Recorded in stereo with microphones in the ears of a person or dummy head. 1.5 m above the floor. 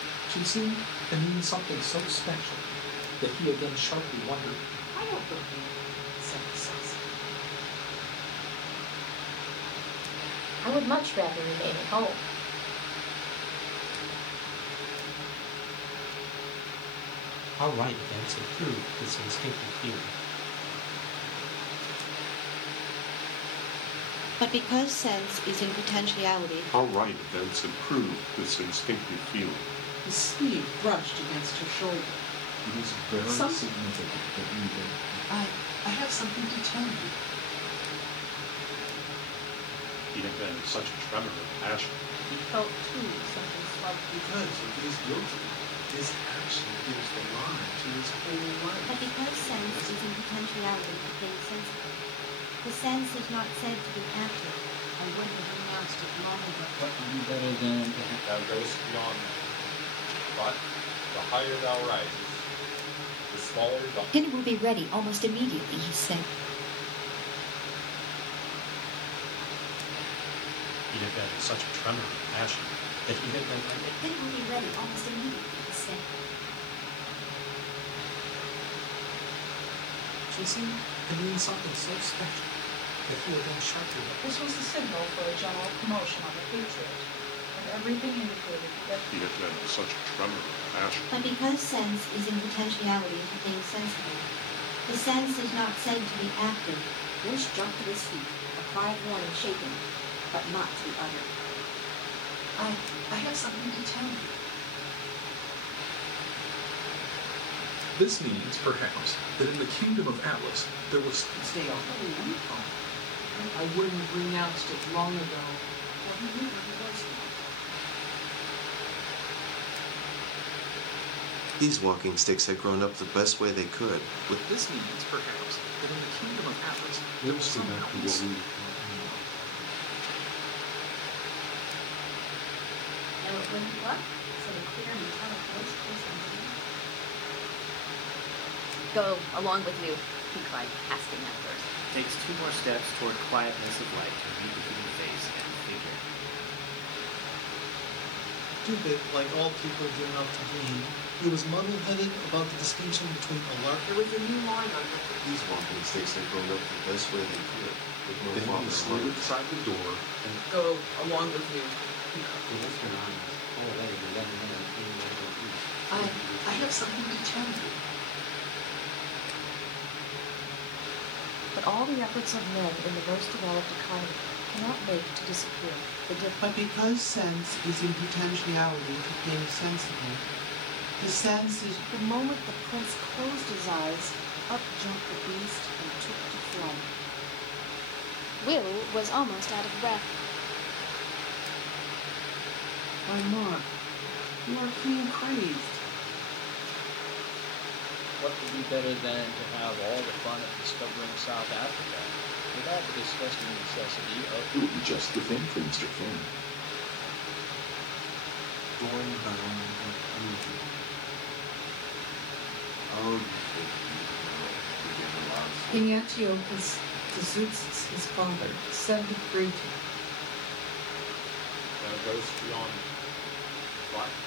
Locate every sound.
0.3 s a man speaking: 15° left (ahead or behind), 1.2 m
4.9 s a woman speaking: 35° left (ahead or behind), 3.5 m
10.6 s a woman speaking: 15° right (ahead or behind), 1.4 m
17.6 s a man speaking: 40° left (ahead or behind), 1.3 m
24.4 s a woman speaking: 45° left (ahead or behind), 0.8 m
26.7 s a man speaking: 35° left (ahead or behind), 0.9 m
30.1 s a woman speaking: 25° left (ahead or behind), 2 m
32.6 s a man speaking: 15° right (ahead or behind), 0.7 m
35.3 s a woman speaking: 15° left (ahead or behind), 4 m
40.1 s a man speaking: 5° left (ahead or behind), 1.1 m
42.3 s a woman speaking: 15° left (ahead or behind), 1.2 m
44.1 s a man speaking: 25° left (ahead or behind), 2.5 m
48.9 s a woman speaking: 40° left (ahead or behind), 1.1 m
55.0 s a woman speaking: 85° right, 1.2 m
56.8 s a man speaking: 35° left (ahead or behind), 1.3 m
58.2 s a man speaking: 40° left (ahead or behind), 3 m
64.1 s a woman speaking: 30° right (ahead or behind), 0.6 m
70.9 s a man speaking: 85° left, 1.3 m
74.0 s a woman speaking: 45° left (ahead or behind), 2.5 m
80.3 s a man speaking: 75° right (ahead or behind), 1.0 m
84.2 s a woman speaking: 5° right (ahead or behind), 1.7 m
89.1 s a man speaking: 45° left (ahead or behind), 0.7 m
91.1 s a woman speaking: 35° left (ahead or behind), 3 m
97.2 s a woman speaking: 30° left (ahead or behind), 1.8 m
102.6 s a woman speaking: 55° left (ahead or behind), 1.7 m
108.0 s a man speaking: 70° right (ahead or behind), 0.6 m
111.3 s a man speaking: 5° left (ahead or behind), 1.5 m
113.5 s a woman speaking: 20° left (ahead or behind), 4 m
116.0 s a woman speaking: 25° left (ahead or behind), 1.4 m
121.6 s a man speaking: 85° right, 0.5 m
124.5 s a man speaking: 75° right (ahead or behind), 0.6 m
127.2 s a man speaking: 25° left (ahead or behind), 1.0 m
133.2 s a woman speaking: 20° left (ahead or behind), 3.5 m
138.9 s a woman speaking: 10° right (ahead or behind), 0.7 m
141.9 s a man speaking: 55° right (ahead or behind), 0.7 m
148.7 s a man speaking: 65° left (ahead or behind), 1.1 m
153.9 s a woman speaking: 65° left (ahead or behind), 1.5 m
155.2 s a man speaking: 45° left (ahead or behind), 2.5 m
158.3 s a man speaking: 10° right (ahead or behind), 1.2 m
160.5 s a woman speaking: 30° left (ahead or behind), 4 m
162.5 s a man speaking: 50° left (ahead or behind), 1.9 m
165.9 s a woman speaking: 40° left (ahead or behind), 2.5 m
171.6 s a woman speaking: 65° left (ahead or behind), 0.9 m
176.4 s a woman speaking: 80° right, 1.2 m
181.9 s a woman speaking: 30° right (ahead or behind), 0.9 m
188.4 s a woman speaking: 30° left (ahead or behind), 0.5 m
193.1 s a woman speaking: 25° left (ahead or behind), 1.5 m
198.2 s a man speaking: 35° left (ahead or behind), 0.8 m
204.5 s a man speaking: 35° left (ahead or behind), 2 m
208.8 s a man speaking: 55° left (ahead or behind), 1.5 m
212.9 s a man speaking: 70° left (ahead or behind), 1.2 m
215.7 s a woman speaking: 45° right (ahead or behind), 1.1 m
221.8 s a man speaking: 20° left (ahead or behind), 3 m